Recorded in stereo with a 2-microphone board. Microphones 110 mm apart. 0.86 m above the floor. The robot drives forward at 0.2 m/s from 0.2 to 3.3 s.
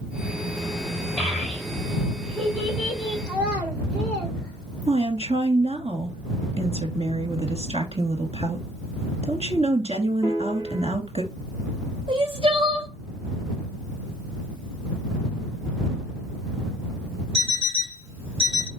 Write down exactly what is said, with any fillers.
Why, I'm trying now, answered Mary with a distracting little pout. Don't you know genuine out and out good? Please don't!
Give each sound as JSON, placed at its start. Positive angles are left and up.
{"t": 1.2, "sound": "a child speaking", "side_deg": 5, "distance_m": 1.9}
{"t": 3.3, "sound": "a child speaking", "side_deg": 15, "distance_m": 1.2}
{"t": 4.9, "sound": "a woman speaking", "side_deg": -60, "distance_m": 1.4}
{"t": 10.2, "sound": "a piano", "side_deg": 30, "distance_m": 2.5}
{"t": 12.1, "sound": "crying", "side_deg": -45, "distance_m": 1.0}
{"t": 17.3, "sound": "an alarm clock", "side_deg": 25, "distance_m": 3.0}